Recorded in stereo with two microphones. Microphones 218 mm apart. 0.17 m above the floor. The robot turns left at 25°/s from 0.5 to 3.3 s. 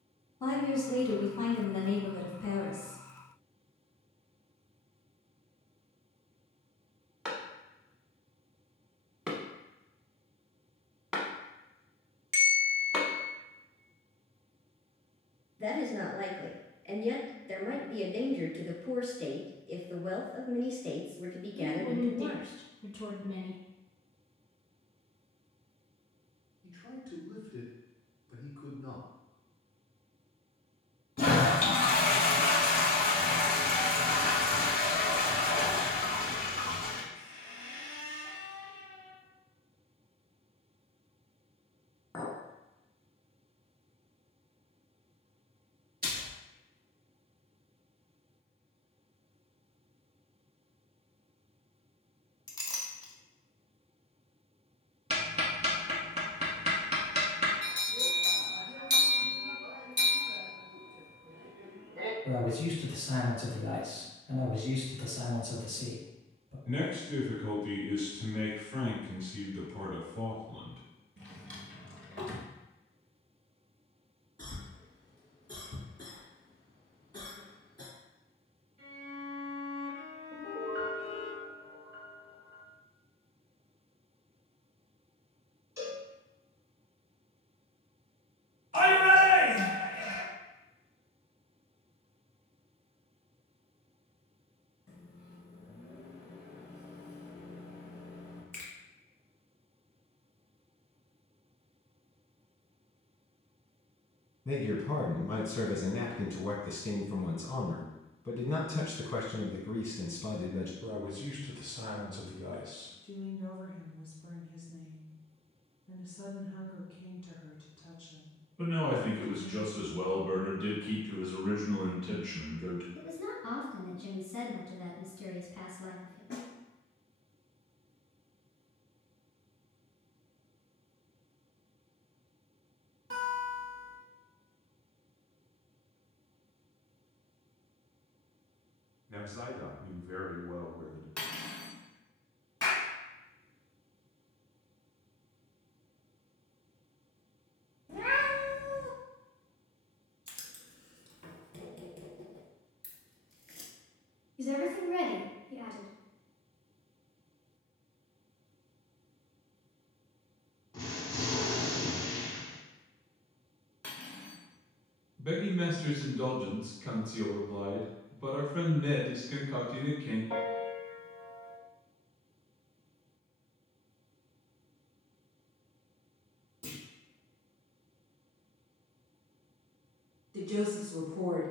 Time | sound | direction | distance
0.4 | a woman speaking | 15° left (ahead or behind) | 1.2 m
7.2 | a clap | 5° right (ahead or behind) | 0.8 m
12.3 | a bell | 70° right (ahead or behind) | 0.9 m
15.6 | a woman speaking | 35° right (ahead or behind) | 1.2 m
21.6 | a woman speaking | 15° left (ahead or behind) | 1.3 m
26.6 | a man speaking | 20° right (ahead or behind) | 1.8 m
31.2 | a toilet flushing | 45° left (ahead or behind) | 0.6 m
37.1 | a squeak | 25° right (ahead or behind) | 1.6 m
42.1 | a clink | 15° left (ahead or behind) | 0.6 m
46.0 | a splash | 45° right (ahead or behind) | 1.0 m
52.5 | a clink | 15° left (ahead or behind) | 0.6 m
55.1 | ticking | 30° right (ahead or behind) | 0.6 m
57.6 | a bell | 60° right (ahead or behind) | 0.6 m
62.2 | a man speaking | 30° right (ahead or behind) | 1.6 m
66.7 | a man speaking | 30° right (ahead or behind) | 2.0 m
71.2 | a drawer | 60° right (ahead or behind) | 0.8 m
74.4 | a cough | 20° left (ahead or behind) | 1.4 m
78.8 | a violin | 35° right (ahead or behind) | 1.9 m
80.3 | a piano | 10° right (ahead or behind) | 1.3 m
85.8 | a cowbell | 15° right (ahead or behind) | 1.7 m
88.7 | a shout | 40° right (ahead or behind) | 1.6 m
94.9 | a microwave | 15° left (ahead or behind) | 1.3 m
98.5 | a finger snap | 10° left (ahead or behind) | 1.4 m
104.5 | a man speaking | 10° left (ahead or behind) | 1.3 m
110.8 | a man speaking | 20° right (ahead or behind) | 1.2 m
113.0 | a woman speaking | 25° left (ahead or behind) | 1.2 m
118.6 | a man speaking | centre (ahead or behind) | 1.1 m
122.9 | a woman speaking | 5° left (ahead or behind) | 1.4 m
126.3 | a snare drum | 60° left (ahead or behind) | 0.6 m
133.1 | a guitar | 80° right | 0.8 m
139.1 | a man speaking | 10° right (ahead or behind) | 1.0 m
141.2 | cutlery clinking | 5° left (ahead or behind) | 1.2 m
142.6 | a clap | 15° left (ahead or behind) | 1.6 m
147.9 | a cat meowing | 40° right (ahead or behind) | 1.4 m
150.3 | writing | 35° right (ahead or behind) | 0.7 m
152.8 | scissors | 55° right (ahead or behind) | 0.9 m
154.4 | a woman speaking | 35° right (ahead or behind) | 1.4 m
160.7 | an explosion | 20° left (ahead or behind) | 0.6 m
163.8 | cutlery clinking | 10° left (ahead or behind) | 1.3 m
165.2 | a man speaking | 5° right (ahead or behind) | 1.0 m
170.3 | a piano | 30° right (ahead or behind) | 0.6 m
176.6 | a clunk | 30° right (ahead or behind) | 1.3 m
180.3 | a woman speaking | 20° right (ahead or behind) | 1.1 m